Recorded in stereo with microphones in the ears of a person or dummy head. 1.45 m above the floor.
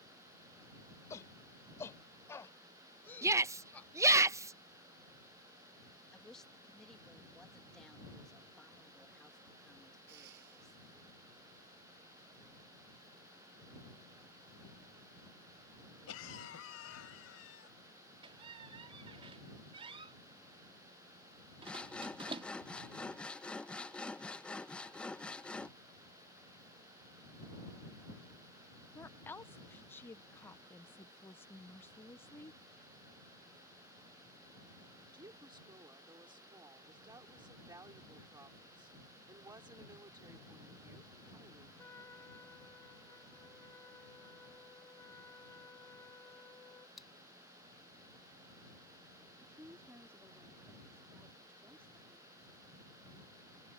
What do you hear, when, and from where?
1.1 s a shout: 20° left (ahead or behind); by 3.9 s 10° left (ahead or behind)
3.2 s a shout: 15° right (ahead or behind)
6.1 s a woman speaking: 5° left (ahead or behind)
10.1 s frying: 55° right (ahead or behind)
16.1 s a cough: 80° left
18.2 s a squeak: 30° right (ahead or behind)
21.6 s sawing: 5° left (ahead or behind)
28.9 s a woman speaking: 10° left (ahead or behind)
35.1 s a woman speaking: 25° right (ahead or behind)
41.8 s a trumpet: 10° left (ahead or behind)
47.0 s chewing: 5° left (ahead or behind)
49.4 s a woman speaking: 10° right (ahead or behind)